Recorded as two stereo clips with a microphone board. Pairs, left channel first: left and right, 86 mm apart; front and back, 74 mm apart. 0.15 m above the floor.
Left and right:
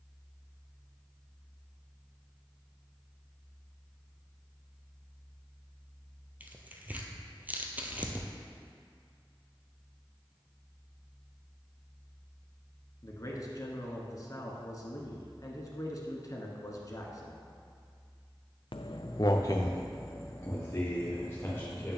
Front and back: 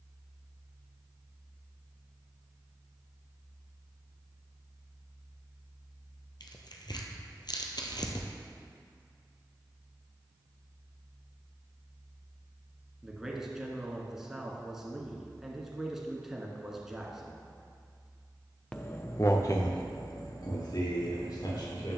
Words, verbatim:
The greatest general of the South was Lee, and his greatest lieutenant was Jackson. Walking with the extension table.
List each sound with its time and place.
6.4 s tearing paper: 20° right, 0.9 m
13.0 s a man speaking: 100° left, 1.3 m
18.7 s footsteps: 70° left, 0.6 m; by 22.0 s 25° left, 3 m